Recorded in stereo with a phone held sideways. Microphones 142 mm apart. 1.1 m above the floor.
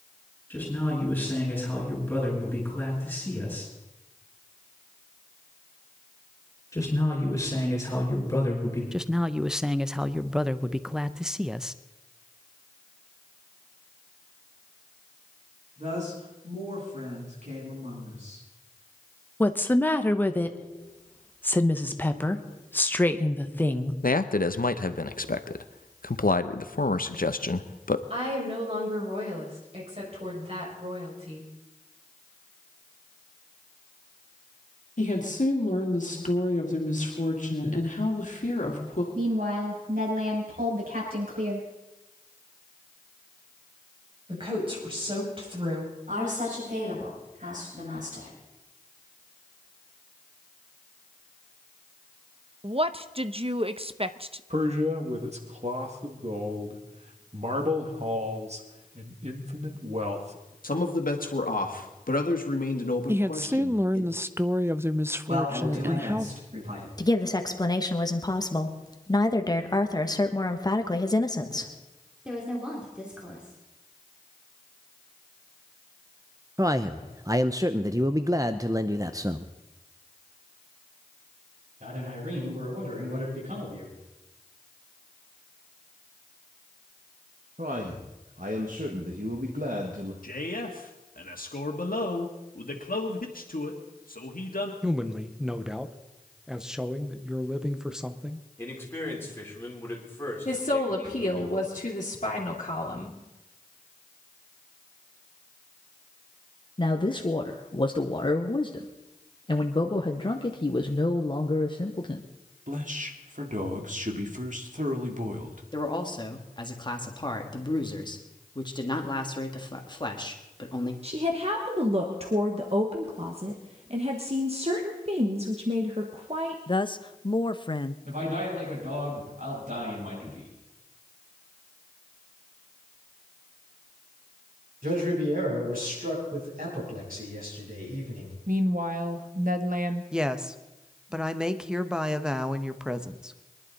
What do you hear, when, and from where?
0.5 s a man speaking: 10° left (ahead or behind), 9 m
6.7 s a man speaking: 20° left (ahead or behind), 5.5 m
8.9 s a man speaking: 5° right (ahead or behind), 0.5 m
15.8 s a woman speaking: 55° right (ahead or behind), 10 m
19.4 s a woman speaking: 15° left (ahead or behind), 0.9 m
24.0 s a man speaking: 80° left, 0.8 m
28.1 s a woman speaking: 45° right (ahead or behind), 6 m
35.0 s a woman speaking: 60° left (ahead or behind), 2 m
39.1 s a woman speaking: 80° right, 6.5 m
44.3 s a woman speaking: 40° right (ahead or behind), 6.5 m
46.1 s a woman speaking: 65° right (ahead or behind), 7 m
52.6 s a woman speaking: 40° right (ahead or behind), 0.6 m
54.5 s a man speaking: 50° right (ahead or behind), 2 m
60.6 s a man speaking: 80° left, 1.8 m
63.1 s a woman speaking: 15° right (ahead or behind), 0.5 m
65.3 s a man speaking: 60° right (ahead or behind), 9 m
67.0 s a woman speaking: 25° left (ahead or behind), 1.2 m
72.2 s a woman speaking: 5° right (ahead or behind), 3 m
76.6 s a man speaking: 25° right (ahead or behind), 0.6 m
81.8 s a man speaking: 60° right (ahead or behind), 8.5 m
87.6 s a man speaking: 70° right (ahead or behind), 1.6 m
90.2 s a man speaking: 85° left, 1.7 m
94.8 s a man speaking: 5° right (ahead or behind), 0.9 m
98.6 s a man speaking: 15° left (ahead or behind), 4 m
100.5 s a woman speaking: 55° left (ahead or behind), 2.5 m
106.8 s a man speaking: 35° left (ahead or behind), 0.9 m
112.7 s a man speaking: 65° right (ahead or behind), 2 m
115.7 s a man speaking: 30° left (ahead or behind), 1.8 m
121.0 s a woman speaking: 45° right (ahead or behind), 1.4 m
126.7 s a woman speaking: 35° left (ahead or behind), 0.6 m
128.1 s a man speaking: 65° right (ahead or behind), 9.5 m
134.8 s a man speaking: 90° right, 7 m
138.5 s a woman speaking: 75° right (ahead or behind), 1.2 m
140.1 s a woman speaking: 5° right (ahead or behind), 0.9 m